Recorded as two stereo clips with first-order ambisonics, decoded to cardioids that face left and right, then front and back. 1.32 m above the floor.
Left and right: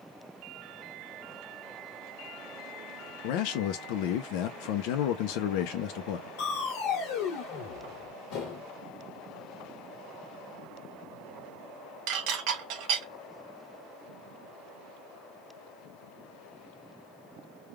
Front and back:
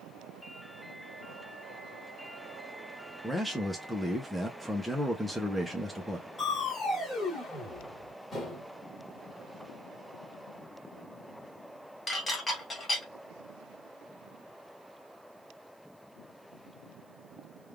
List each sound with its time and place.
3.2 s a man speaking: 90° left, 0.6 m
6.4 s crushing: 80° left, 1.4 m
12.1 s dishes clattering: 80° right, 1.0 m